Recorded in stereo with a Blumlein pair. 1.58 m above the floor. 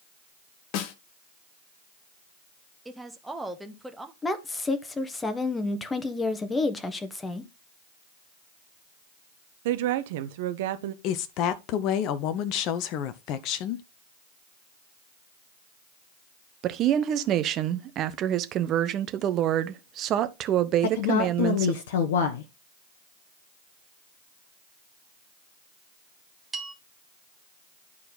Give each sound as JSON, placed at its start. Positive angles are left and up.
{"t": 0.7, "sound": "a snare drum", "azimuth_deg": 45, "distance_m": 1.1}
{"t": 2.9, "sound": "a woman speaking", "azimuth_deg": -5, "distance_m": 1.3}
{"t": 4.2, "sound": "a woman speaking", "azimuth_deg": 10, "distance_m": 1.2}
{"t": 9.7, "sound": "a woman speaking", "azimuth_deg": -55, "distance_m": 0.8}
{"t": 11.0, "sound": "a woman speaking", "azimuth_deg": 40, "distance_m": 0.7}
{"t": 16.6, "sound": "a woman speaking", "azimuth_deg": -35, "distance_m": 0.9}
{"t": 20.8, "sound": "a woman speaking", "azimuth_deg": 55, "distance_m": 0.9}
{"t": 26.5, "sound": "a bell", "azimuth_deg": -10, "distance_m": 1.6}